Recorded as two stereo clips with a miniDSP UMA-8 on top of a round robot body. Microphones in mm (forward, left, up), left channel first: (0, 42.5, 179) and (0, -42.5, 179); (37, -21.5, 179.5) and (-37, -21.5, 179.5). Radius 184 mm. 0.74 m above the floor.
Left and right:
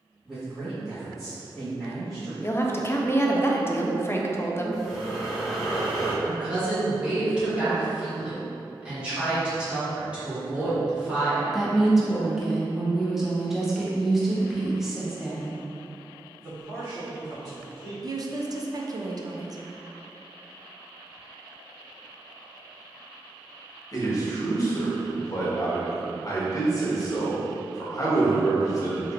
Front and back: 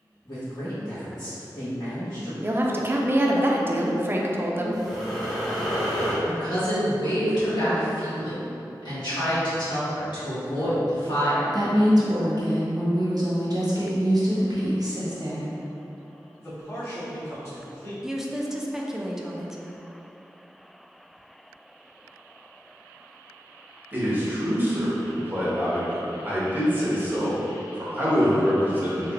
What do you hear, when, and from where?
0.2 s a man speaking: straight ahead, 1.5 m
2.4 s a woman speaking: 135° left, 0.6 m
4.7 s breathing: straight ahead, 1.2 m
6.2 s a woman speaking: 15° right, 1.8 m
11.5 s a woman speaking: 175° right, 1.1 m
16.4 s a man speaking: 50° right, 2.0 m
18.0 s a woman speaking: 100° right, 0.6 m
23.9 s a man speaking: 125° left, 1.1 m